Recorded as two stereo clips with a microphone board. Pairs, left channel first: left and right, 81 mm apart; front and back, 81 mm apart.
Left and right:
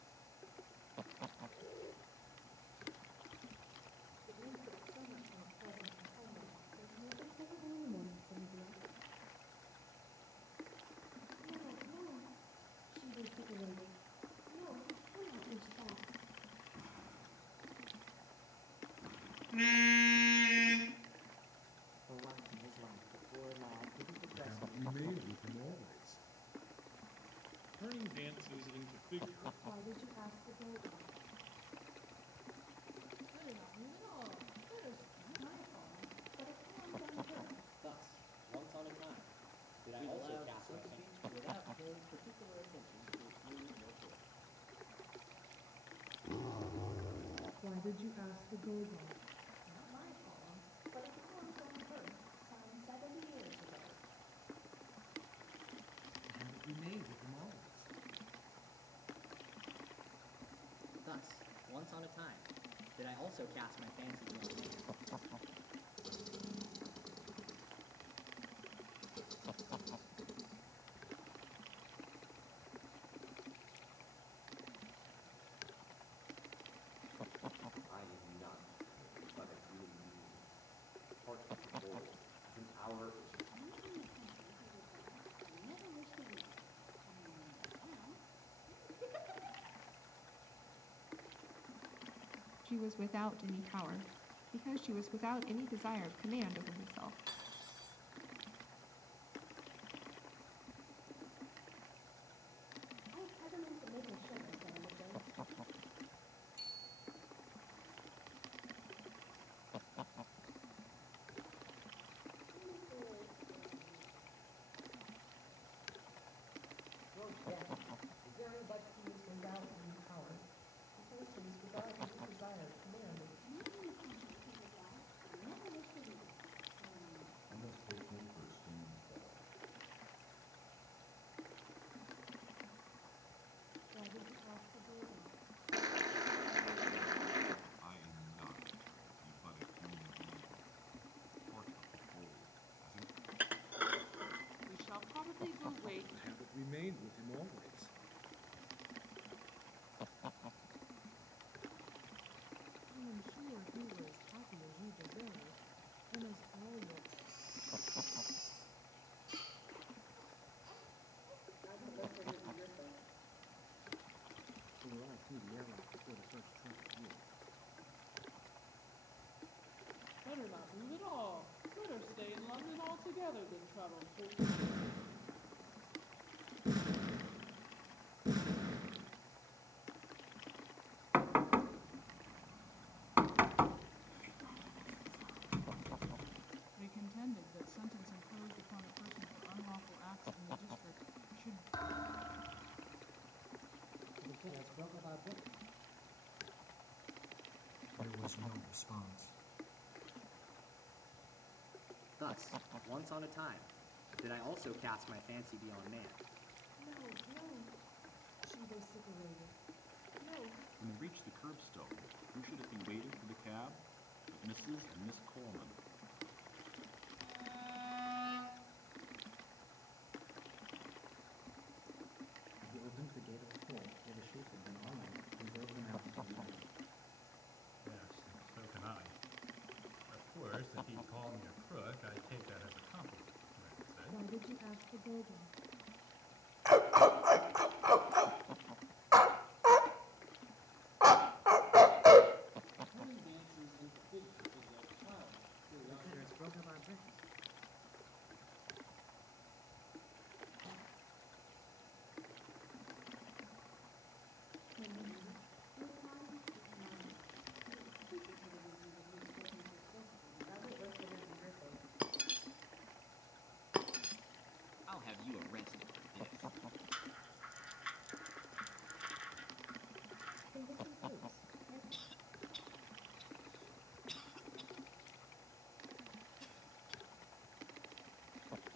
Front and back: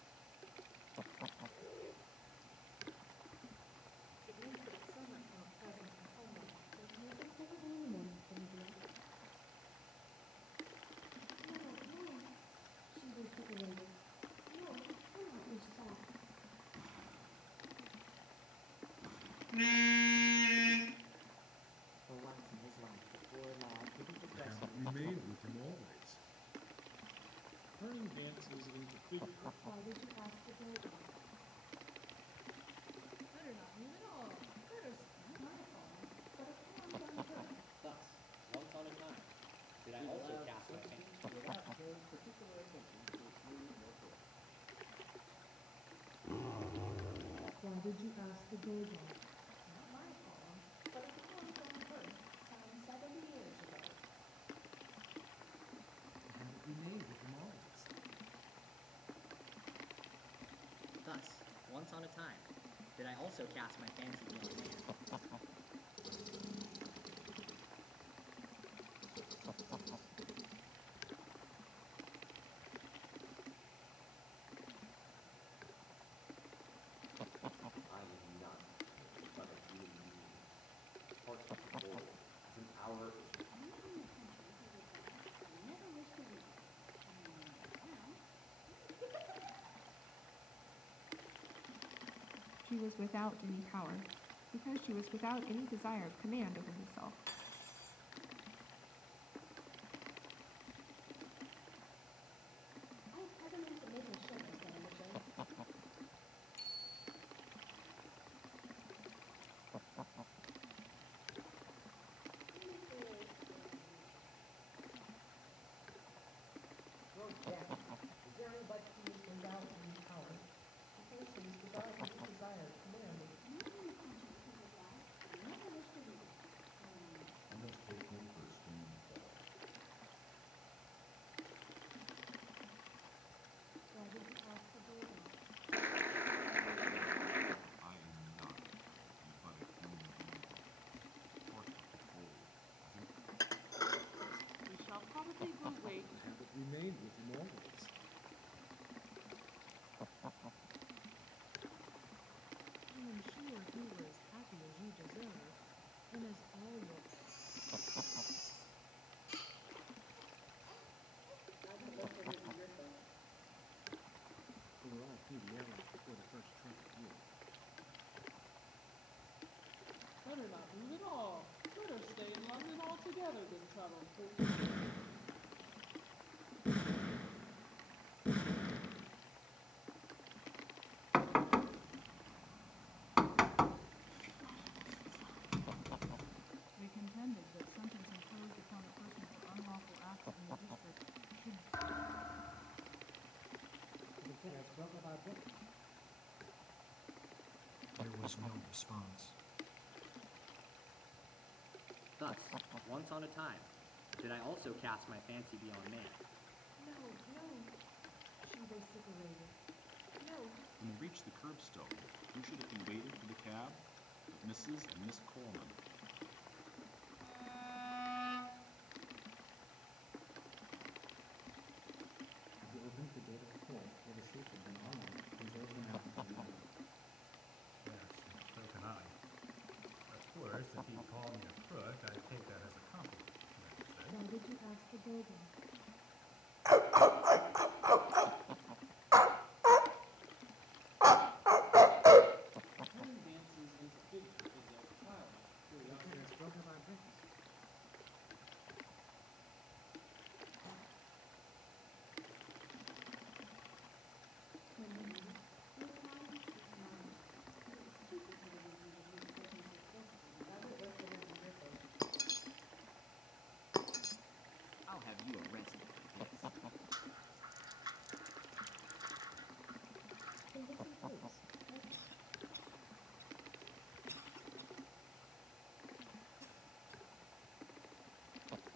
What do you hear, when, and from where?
1.4 s a squeak: 55° left, 1.9 m
4.3 s a woman speaking: 80° right, 7.5 m
7.0 s a woman speaking: 35° right, 4 m
11.4 s a woman speaking: 15° right, 5 m
16.7 s an explosion: 105° right, 1.6 m
19.5 s a car horn: 15° left, 6.5 m
22.1 s a man speaking: 45° right, 4 m
24.3 s a man speaking: 80° left, 2 m
27.8 s a man speaking: 10° right, 3 m
29.6 s a woman speaking: 10° right, 7 m
33.3 s a woman speaking: 80° right, 3 m
35.2 s a woman speaking: 20° left, 6.5 m
37.8 s a man speaking: 105° right, 4.5 m
40.0 s a man speaking: 10° left, 5 m
46.2 s a zipper: 55° left, 1.2 m
47.6 s a woman speaking: 20° right, 3 m
49.7 s a woman speaking: 50° right, 9 m
56.3 s a man speaking: 155° right, 1.8 m
61.1 s a man speaking: 90° right, 2.5 m
64.3 s a camera shutter: 10° left, 5.5 m
71.0 s whispering: 25° right, 1.9 m
77.7 s a man speaking: 25° left, 8 m
83.5 s a woman speaking: 105° right, 3.5 m
89.0 s a giggle: 140° right, 2 m
92.7 s a woman speaking: 25° right, 1.1 m
97.3 s cutlery clinking: 55° right, 2.5 m
103.1 s a woman speaking: 30° right, 7 m
106.6 s a bicycle bell: 55° right, 9 m
112.5 s a woman speaking: 40° left, 5.5 m
117.2 s a man speaking: 45° left, 4 m
118.9 s a woman speaking: 40° left, 7.5 m
123.4 s a woman speaking: 25° left, 5 m
127.5 s a man speaking: 45° left, 4.5 m
133.9 s a woman speaking: 65° right, 6 m
135.7 s a clap: 120° right, 1.8 m
137.7 s a man speaking: 155° left, 1.4 m
143.3 s dishes clattering: 25° right, 1.2 m
144.7 s a woman speaking: 155° right, 1.1 m
146.1 s a man speaking: 10° right, 1.9 m
152.9 s a woman speaking: 80° right, 1.8 m
157.1 s a baby crying: 60° right, 7 m
161.6 s a woman speaking: 35° left, 8.5 m
164.8 s a man speaking: 70° right, 1.4 m
170.2 s a woman speaking: 25° left, 4 m
174.4 s an explosion: 70° right, 2.5 m
181.1 s knocking: 100° right, 0.8 m
186.8 s a woman speaking: 25° left, 1.1 m
191.7 s a thud: 50° left, 1.5 m
194.2 s a man speaking: 70° right, 5 m
198.0 s a man speaking: 75° left, 1.5 m
202.2 s a man speaking: 120° right, 1.5 m
206.8 s a woman speaking: 60° left, 1.8 m
210.8 s a man speaking: 115° right, 1.1 m
217.2 s a violin: 80° right, 6 m
222.6 s a man speaking: 25° right, 2.5 m
227.8 s a man speaking: 150° right, 1.9 m
234.1 s a woman speaking: 5° right, 2.5 m
236.7 s a dog barking: 130° right, 2.5 m
242.9 s a man speaking: 100° right, 3.5 m
245.8 s a man speaking: 10° right, 2.5 m
250.6 s knocking: 60° right, 5 m
254.8 s a woman speaking: 30° left, 3 m
260.5 s a woman speaking: 15° right, 9 m
262.0 s breaking glass: 20° right, 0.9 m
264.9 s a man speaking: 20° left, 1.2 m
266.9 s a rattle: 165° right, 0.7 m
270.5 s a woman speaking: 35° right, 3.5 m
271.9 s a cough: 170° left, 1.3 m